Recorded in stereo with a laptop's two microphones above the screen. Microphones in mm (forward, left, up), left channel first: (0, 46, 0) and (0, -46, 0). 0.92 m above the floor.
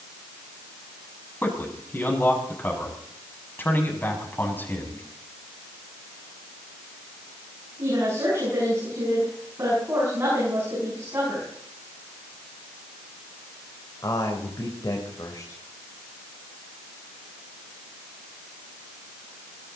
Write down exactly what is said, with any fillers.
Quickly he unlocked the cover, turning it back upon its hinge. Even a search had been instituted, but of course nothing was to be discovered. I would be dead first.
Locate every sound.
1.4 s a man speaking: 20° left (ahead or behind), 6.5 m
7.8 s a woman speaking: 30° right (ahead or behind), 7.5 m
14.0 s a man speaking: 45° left (ahead or behind), 3.5 m